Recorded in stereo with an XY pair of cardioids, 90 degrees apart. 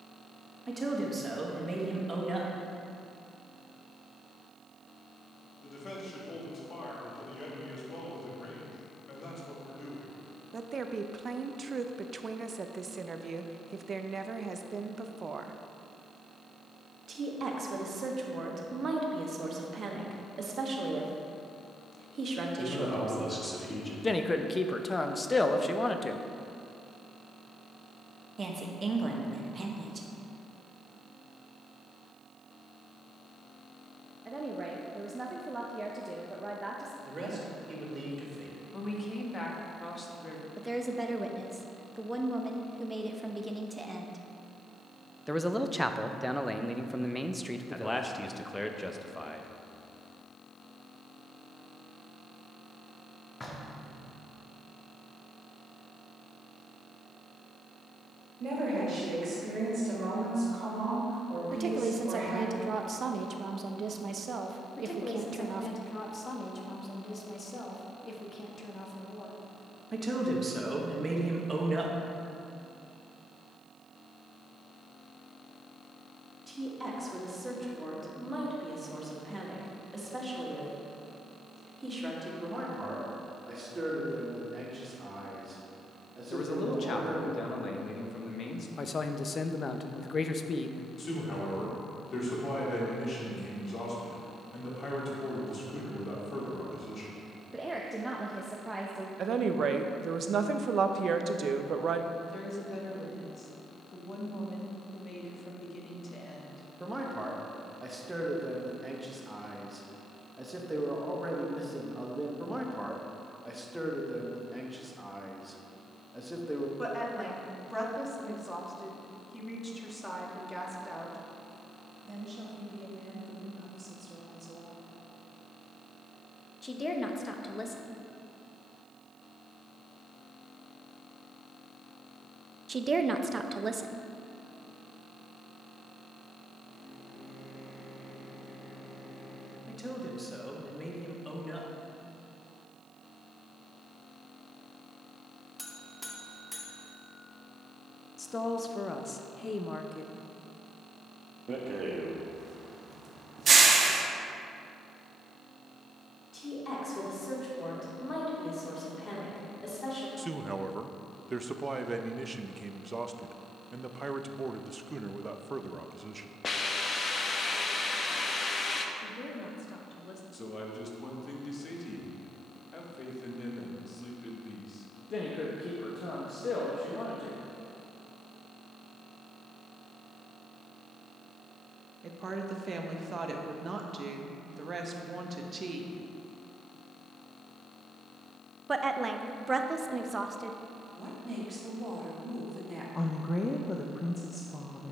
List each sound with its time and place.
0.7 s a man speaking: 30° right, 1.6 m
5.6 s a man speaking: 55° left, 1.9 m
10.5 s a woman speaking: 45° right, 0.6 m
17.1 s a woman speaking: 55° right, 1.2 m
22.6 s a man speaking: 25° left, 1.8 m
24.0 s a man speaking: 25° left, 0.6 m
28.4 s a woman speaking: 40° right, 1.2 m
34.2 s a woman speaking: 25° right, 0.6 m
37.0 s a man speaking: 40° right, 2.0 m
38.7 s a woman speaking: 30° left, 1.5 m
40.6 s a woman speaking: 10° right, 0.9 m
45.3 s a man speaking: 5° left, 0.5 m
47.7 s a man speaking: 15° left, 0.6 m
53.4 s knocking: 30° left, 1.3 m
58.4 s a woman speaking: 60° right, 2.5 m
61.5 s a woman speaking: 55° right, 0.7 m
64.8 s a woman speaking: 40° left, 1.4 m
69.9 s a man speaking: 35° right, 1.1 m
76.5 s a woman speaking: 15° right, 1.9 m
82.4 s a man speaking: 30° right, 1.9 m
86.3 s a man speaking: 60° left, 1.0 m
88.8 s a man speaking: 45° left, 0.6 m
91.0 s a man speaking: 50° left, 2.5 m
97.5 s a woman speaking: 15° right, 0.7 m
99.2 s a woman speaking: 60° right, 0.6 m
102.2 s a woman speaking: 50° left, 1.6 m
106.8 s a man speaking: 20° right, 1.1 m
112.4 s a man speaking: 5° right, 1.1 m
116.8 s a woman speaking: 5° left, 1.5 m
122.0 s a woman speaking: 35° right, 1.8 m
126.6 s a woman speaking: 30° left, 0.9 m
132.7 s a woman speaking: 40° right, 0.6 m
136.7 s a microwave: 30° left, 1.7 m
139.7 s a man speaking: straight ahead, 1.5 m
145.6 s a buzzer: 5° left, 1.0 m
148.2 s a woman speaking: 30° left, 0.7 m
151.5 s a rattle: 50° right, 1.0 m
156.3 s a woman speaking: 35° left, 2.5 m
160.2 s a man speaking: 30° right, 0.5 m
166.4 s a hiss: 50° left, 0.7 m
168.9 s a woman speaking: 65° left, 1.1 m
170.3 s a man speaking: 45° left, 1.3 m
175.1 s a man speaking: 55° left, 0.9 m
182.0 s a woman speaking: 45° right, 0.9 m
188.7 s a woman speaking: 30° right, 0.6 m
190.9 s a woman speaking: 25° right, 2 m
192.9 s a woman speaking: 30° left, 0.6 m